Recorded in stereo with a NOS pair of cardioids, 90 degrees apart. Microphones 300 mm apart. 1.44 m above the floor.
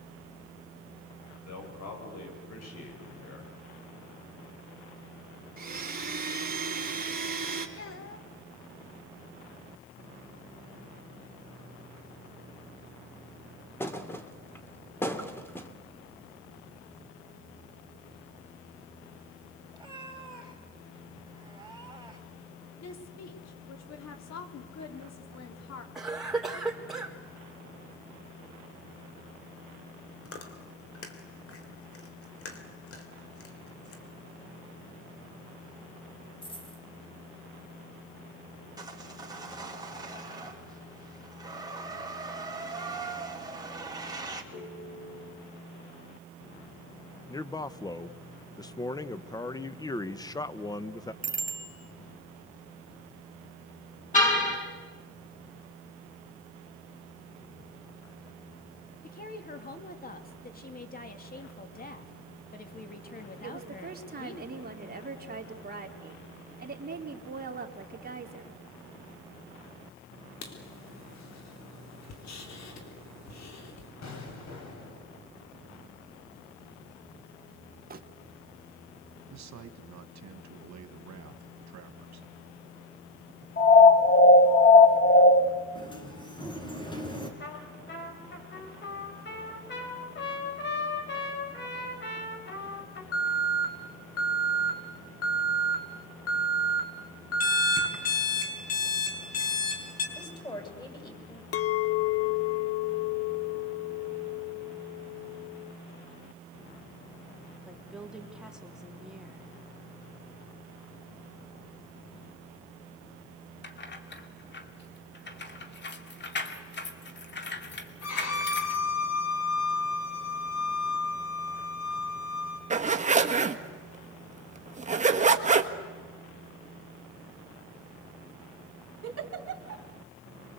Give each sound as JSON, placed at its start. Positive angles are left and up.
{"t": 1.4, "sound": "a man speaking", "azimuth_deg": 65, "distance_m": 7.5}
{"t": 5.6, "sound": "a blender", "azimuth_deg": -30, "distance_m": 4.0}
{"t": 7.8, "sound": "a child speaking", "azimuth_deg": 45, "distance_m": 2.5}
{"t": 13.8, "sound": "a thud", "azimuth_deg": 10, "distance_m": 2.5}
{"t": 19.7, "sound": "a cat meowing", "azimuth_deg": -15, "distance_m": 5.0}
{"t": 22.8, "sound": "a woman speaking", "azimuth_deg": 60, "distance_m": 3.5}
{"t": 25.9, "sound": "a cough", "azimuth_deg": 0, "distance_m": 4.5}
{"t": 30.2, "sound": "chewing", "azimuth_deg": 50, "distance_m": 3.5}
{"t": 36.4, "sound": "a dropped coin", "azimuth_deg": 20, "distance_m": 3.5}
{"t": 38.8, "sound": "sawing", "azimuth_deg": -15, "distance_m": 3.0}
{"t": 44.5, "sound": "a ringtone", "azimuth_deg": 50, "distance_m": 9.0}
{"t": 47.3, "sound": "a man speaking", "azimuth_deg": 10, "distance_m": 1.2}
{"t": 51.2, "sound": "a bicycle bell", "azimuth_deg": -30, "distance_m": 3.0}
{"t": 54.1, "sound": "a car horn", "azimuth_deg": 25, "distance_m": 8.0}
{"t": 59.0, "sound": "a woman speaking", "azimuth_deg": 30, "distance_m": 3.0}
{"t": 63.4, "sound": "a woman speaking", "azimuth_deg": -30, "distance_m": 3.5}
{"t": 70.4, "sound": "writing", "azimuth_deg": 60, "distance_m": 4.0}
{"t": 74.0, "sound": "an explosion", "azimuth_deg": 65, "distance_m": 5.5}
{"t": 77.9, "sound": "crumpling", "azimuth_deg": -30, "distance_m": 1.6}
{"t": 79.3, "sound": "a man speaking", "azimuth_deg": -65, "distance_m": 2.0}
{"t": 83.6, "sound": "a siren", "azimuth_deg": 30, "distance_m": 6.0}
{"t": 85.8, "sound": "a sliding door", "azimuth_deg": 15, "distance_m": 4.5}
{"t": 87.4, "sound": "a trumpet", "azimuth_deg": 35, "distance_m": 5.0}
{"t": 93.1, "sound": "an alarm", "azimuth_deg": 50, "distance_m": 5.5}
{"t": 97.4, "sound": "an alarm clock", "azimuth_deg": 55, "distance_m": 4.5}
{"t": 100.2, "sound": "a woman speaking", "azimuth_deg": 15, "distance_m": 7.0}
{"t": 101.5, "sound": "a clink", "azimuth_deg": 55, "distance_m": 0.9}
{"t": 107.7, "sound": "a woman speaking", "azimuth_deg": 0, "distance_m": 3.0}
{"t": 113.6, "sound": "keys jangling", "azimuth_deg": 35, "distance_m": 2.5}
{"t": 118.0, "sound": "a violin", "azimuth_deg": 55, "distance_m": 7.5}
{"t": 122.7, "sound": "a zipper", "azimuth_deg": -25, "distance_m": 1.6}
{"t": 129.0, "sound": "a giggle", "azimuth_deg": -55, "distance_m": 3.0}